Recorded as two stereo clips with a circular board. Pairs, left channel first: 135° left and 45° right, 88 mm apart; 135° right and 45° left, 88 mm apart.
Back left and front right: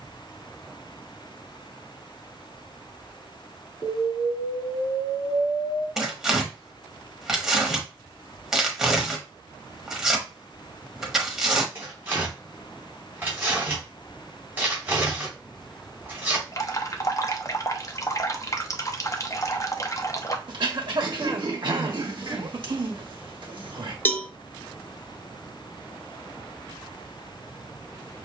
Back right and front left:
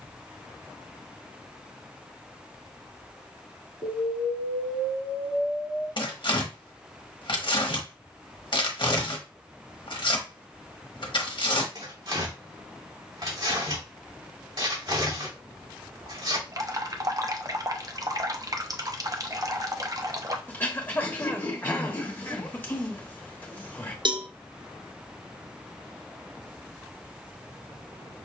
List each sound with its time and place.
3.8 s an explosion: 30° left, 3 m
6.0 s tearing paper: 130° right, 1.2 m
11.8 s tearing paper: 20° left, 2.5 m
16.5 s dripping: 85° left, 0.6 m
20.5 s throat clearing: 70° right, 1.3 m
24.1 s a cowbell: 65° left, 0.5 m